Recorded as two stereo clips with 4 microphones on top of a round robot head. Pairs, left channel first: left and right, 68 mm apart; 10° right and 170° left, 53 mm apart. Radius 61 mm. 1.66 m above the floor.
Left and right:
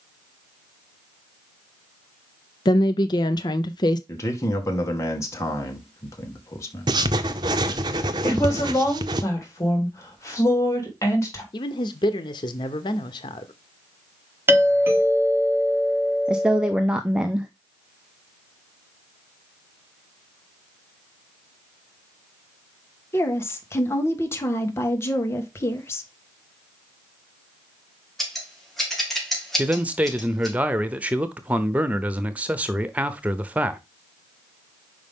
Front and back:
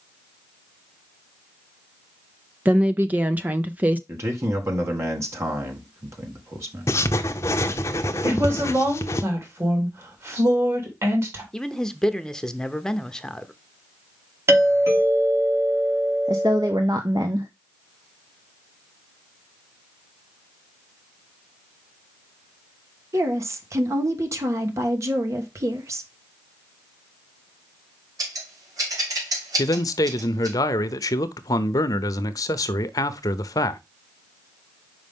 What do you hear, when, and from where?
2.6 s a woman speaking: 110° left, 0.5 m
4.1 s a man speaking: 140° left, 1.6 m
6.9 s writing: 55° right, 0.6 m
8.2 s a woman speaking: 135° left, 3.5 m
11.5 s a man speaking: 70° left, 0.9 m
14.5 s a doorbell: 145° right, 3 m
16.3 s a woman speaking: 160° right, 0.5 m
23.1 s a woman speaking: 145° left, 1.4 m
28.2 s scissors: straight behind, 3 m
29.6 s a man speaking: 15° right, 0.7 m